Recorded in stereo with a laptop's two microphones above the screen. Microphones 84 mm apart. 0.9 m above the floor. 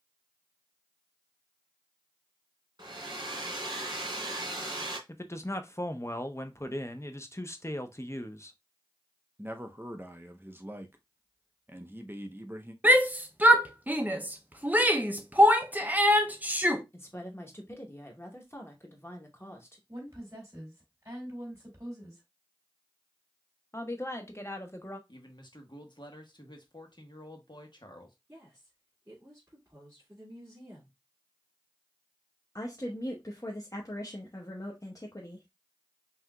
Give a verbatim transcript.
If it does not foam well when put in, it is too stale to use. Never heard I of his like. And he bade Ibrahim... Mister Penis, please point and shoot! In spite of my stupidity, I rather thought I could divine the cause. One possesses, and one supposes. I'll be glad to get out of the grove. Even Mister Gould's letters to his fourteen-year-old boy, Charles. Yes, it was proposed for the museum. I stood mute before this apparition of remote antiquity.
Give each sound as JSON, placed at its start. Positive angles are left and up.
{"t": 2.8, "sound": "a hair dryer", "side_deg": -55, "distance_m": 2.5}
{"t": 5.1, "sound": "a man speaking", "side_deg": 35, "distance_m": 0.5}
{"t": 9.4, "sound": "a man speaking", "side_deg": -25, "distance_m": 0.6}
{"t": 12.8, "sound": "a shout", "side_deg": -20, "distance_m": 0.6}
{"t": 16.9, "sound": "a woman speaking", "side_deg": 30, "distance_m": 1.0}
{"t": 19.9, "sound": "a woman speaking", "side_deg": -40, "distance_m": 3.5}
{"t": 23.7, "sound": "a woman speaking", "side_deg": 30, "distance_m": 1.1}
{"t": 25.1, "sound": "a man speaking", "side_deg": 55, "distance_m": 1.3}
{"t": 28.3, "sound": "a woman speaking", "side_deg": -35, "distance_m": 2.5}
{"t": 32.5, "sound": "a woman speaking", "side_deg": 40, "distance_m": 0.7}